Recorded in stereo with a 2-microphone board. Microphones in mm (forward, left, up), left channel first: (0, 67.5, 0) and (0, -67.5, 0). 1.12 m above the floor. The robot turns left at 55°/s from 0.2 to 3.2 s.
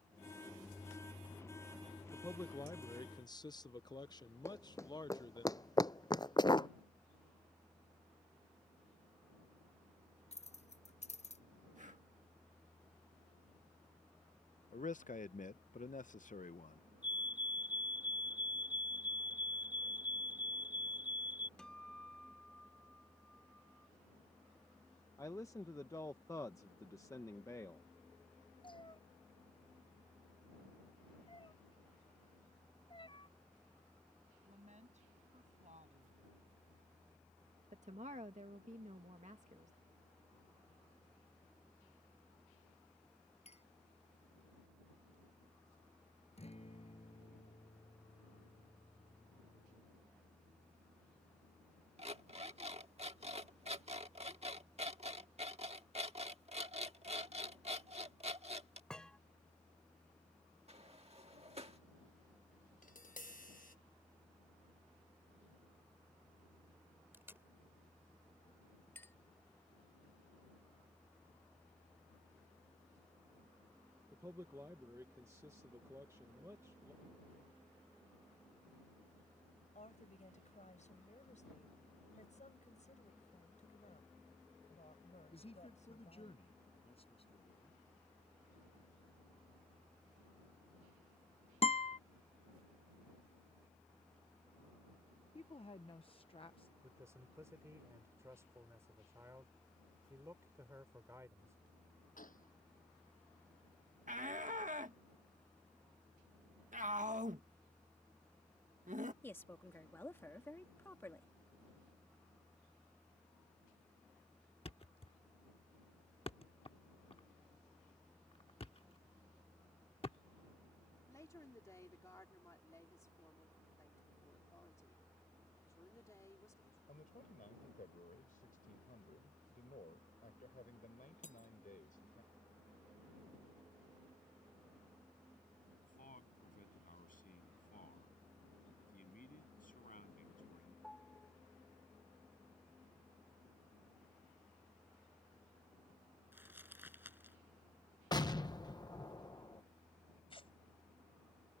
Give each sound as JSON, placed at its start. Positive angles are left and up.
{"t": 2.1, "sound": "a man speaking", "azimuth_deg": 155}
{"t": 4.5, "sound": "running footsteps", "side_deg": 20}
{"t": 10.3, "sound": "keys jangling", "side_deg": 55}
{"t": 11.8, "sound": "breathing", "side_deg": -65}
{"t": 14.7, "sound": "a man speaking", "side_deg": 70}
{"t": 17.0, "sound": "a fire alarm", "side_deg": -15}
{"t": 21.6, "sound": "a guitar", "side_deg": 5}
{"t": 25.2, "sound": "a man speaking", "side_deg": 25}
{"t": 28.6, "sound": "a cat meowing", "side_deg": 35}
{"t": 34.4, "sound": "a woman speaking", "side_deg": -60}
{"t": 37.7, "sound": "a woman speaking", "side_deg": -60}
{"t": 43.5, "sound": "a clink", "side_deg": 50}
{"t": 46.4, "sound": "a guitar", "side_deg": 50}
{"t": 52.0, "sound": "an alarm clock", "side_deg": -50}
{"t": 58.9, "sound": "a thud", "side_deg": 5}
{"t": 60.7, "sound": "a sliding door", "side_deg": -50}
{"t": 62.8, "sound": "tapping", "side_deg": 80}
{"t": 67.1, "sound": "tape being pulled", "side_deg": -15}
{"t": 69.0, "sound": "a clink", "side_deg": 15}
{"t": 74.1, "sound": "a man speaking", "side_deg": -20}
{"t": 79.8, "sound": "a woman speaking", "side_deg": 60}
{"t": 85.3, "sound": "a man speaking", "side_deg": 45}
{"t": 91.6, "sound": "a guitar", "side_deg": 50}
{"t": 95.3, "sound": "a woman speaking", "side_deg": 40}
{"t": 96.8, "sound": "a man speaking", "side_deg": -20}
{"t": 102.2, "sound": "a gunshot", "side_deg": 80}
{"t": 104.1, "sound": "a shout", "side_deg": -70}
{"t": 109.2, "sound": "a woman speaking", "side_deg": 15}
{"t": 114.7, "sound": "a thud", "side_deg": 45}
{"t": 121.1, "sound": "a woman speaking", "side_deg": 20}
{"t": 126.9, "sound": "a man speaking", "side_deg": 80}
{"t": 131.2, "sound": "breaking glass", "side_deg": 65}
{"t": 135.8, "sound": "a man speaking", "side_deg": 85}
{"t": 140.8, "sound": "a piano", "side_deg": 5}
{"t": 146.3, "sound": "crumpling", "side_deg": -15}
{"t": 148.1, "sound": "an explosion", "side_deg": 30}
{"t": 150.3, "sound": "tearing paper", "side_deg": 40}